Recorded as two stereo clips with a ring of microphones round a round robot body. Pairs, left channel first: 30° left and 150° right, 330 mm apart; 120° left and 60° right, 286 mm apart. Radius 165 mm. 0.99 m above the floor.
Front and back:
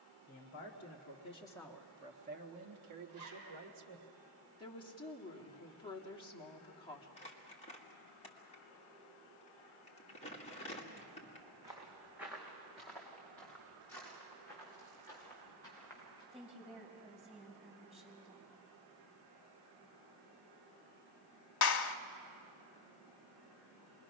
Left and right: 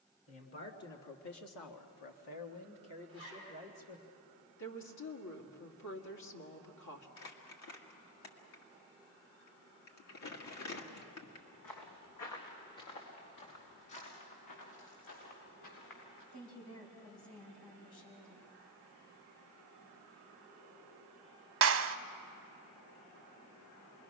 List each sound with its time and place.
0.3 s a man speaking: 80° left, 2.5 m; by 4.1 s 165° right, 3 m
3.1 s a zipper: 170° left, 8.5 m
4.6 s a woman speaking: 105° left, 2.5 m
7.2 s crumpling: 100° left, 2 m
11.6 s footsteps: 130° left, 3.5 m; by 16.2 s 110° left, 10 m
16.3 s a woman speaking: 140° left, 6 m
21.6 s a clap: 20° right, 0.9 m